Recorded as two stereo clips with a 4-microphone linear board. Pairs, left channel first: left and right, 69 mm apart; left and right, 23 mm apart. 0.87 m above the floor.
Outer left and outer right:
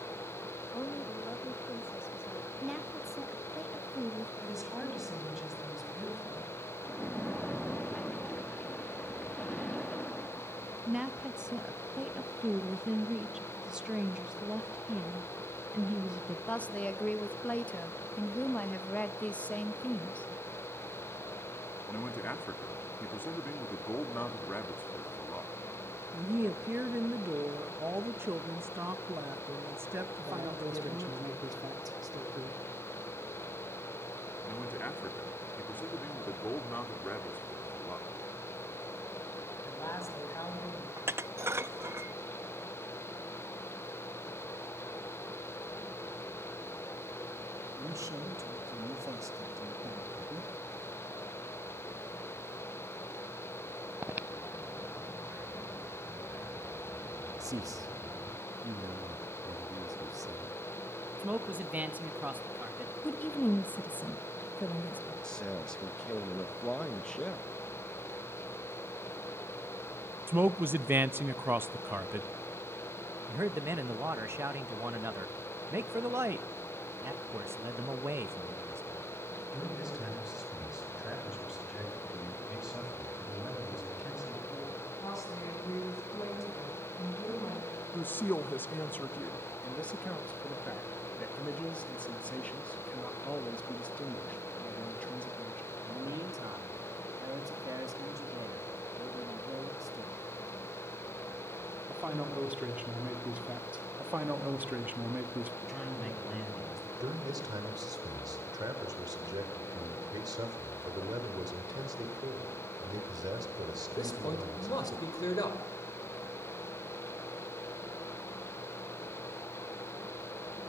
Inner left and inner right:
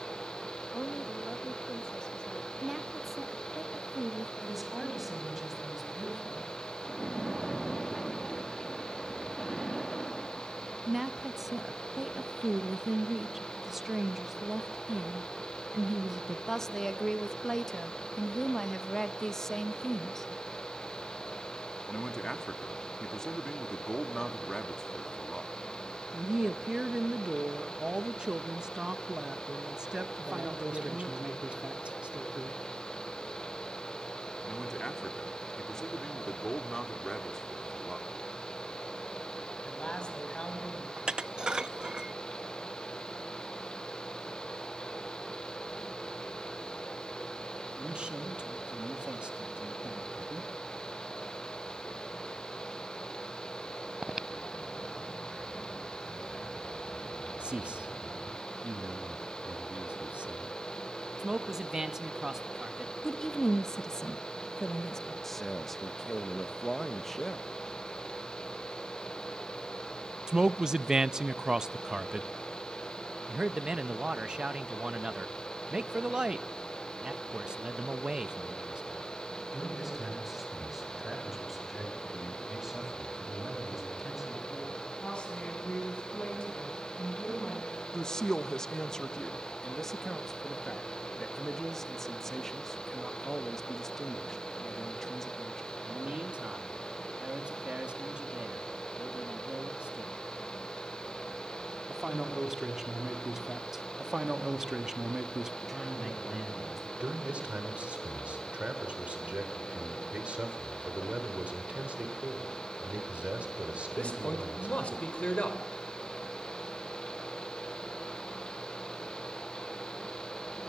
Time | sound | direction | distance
0.7 | a woman speaking | 35° left (ahead or behind) | 1.2 m
2.6 | a woman speaking | 5° right (ahead or behind) | 0.9 m
4.4 | a woman speaking | 5° right (ahead or behind) | 5.5 m
6.8 | a splash | 10° left (ahead or behind) | 1.0 m
10.9 | a woman speaking | 10° right (ahead or behind) | 0.7 m
16.5 | a woman speaking | 20° left (ahead or behind) | 0.5 m
21.8 | a man speaking | 30° left (ahead or behind) | 1.3 m
26.1 | a woman speaking | 35° right (ahead or behind) | 0.9 m
30.2 | a man speaking | 70° right (ahead or behind) | 2 m
34.4 | a man speaking | 25° left (ahead or behind) | 2.0 m
39.6 | a man speaking | 45° left (ahead or behind) | 5 m
41.0 | dishes clattering | 40° right (ahead or behind) | 0.5 m
47.8 | a man speaking | 50° right (ahead or behind) | 1.7 m
54.0 | breathing | 30° right (ahead or behind) | 0.8 m
57.4 | a man speaking | 60° right (ahead or behind) | 1.1 m
61.2 | a man speaking | 25° right (ahead or behind) | 1.4 m
63.0 | a woman speaking | 25° left (ahead or behind) | 0.9 m
65.2 | a man speaking | 15° left (ahead or behind) | 0.8 m
70.3 | a man speaking | 30° right (ahead or behind) | 0.5 m
73.3 | a man speaking | 40° right (ahead or behind) | 0.6 m
79.5 | a man speaking | 10° right (ahead or behind) | 7 m
85.0 | a woman speaking | 55° left (ahead or behind) | 8.5 m
87.9 | a woman speaking | 30° left (ahead or behind) | 0.8 m
89.6 | a man speaking | 20° left (ahead or behind) | 1.3 m
95.8 | a man speaking | 60° right (ahead or behind) | 2.0 m
101.9 | a man speaking | 20° right (ahead or behind) | 2 m
104.0 | a man speaking | 25° right (ahead or behind) | 1.3 m
105.6 | a man speaking | centre (ahead or behind) | 6.5 m
107.0 | a man speaking | 75° right (ahead or behind) | 3.5 m
114.0 | a man speaking | 75° left (ahead or behind) | 3 m